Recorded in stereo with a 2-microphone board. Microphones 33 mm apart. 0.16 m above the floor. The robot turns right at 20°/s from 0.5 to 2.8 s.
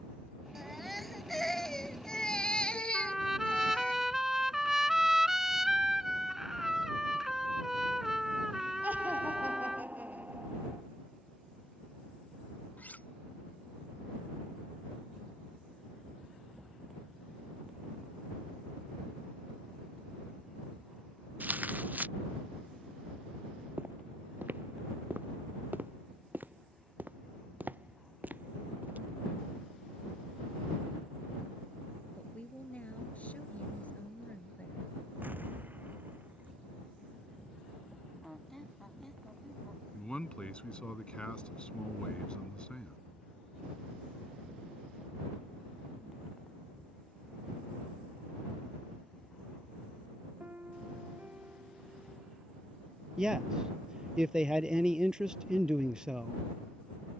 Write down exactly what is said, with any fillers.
In one place, we saw the cast of small waves on the sand. Yes, if they had any interest in doing so.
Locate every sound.
0.6 s a baby crying: 10° right; by 3.9 s 35° left
2.9 s a trumpet: 15° right (ahead or behind)
8.8 s laughter: 55° right (ahead or behind)
12.8 s cutlery clinking: 55° left (ahead or behind)
21.4 s tearing paper: 60° right (ahead or behind)
23.8 s footsteps: 75° right (ahead or behind); by 29.0 s 60° right (ahead or behind)
32.1 s a woman speaking: 45° left (ahead or behind)
35.2 s an explosion: 70° right (ahead or behind)
38.2 s a squeak: 10° left (ahead or behind)
39.9 s a man speaking: 30° left (ahead or behind)
50.4 s a piano: 55° right (ahead or behind)
53.2 s a man speaking: 25° right (ahead or behind)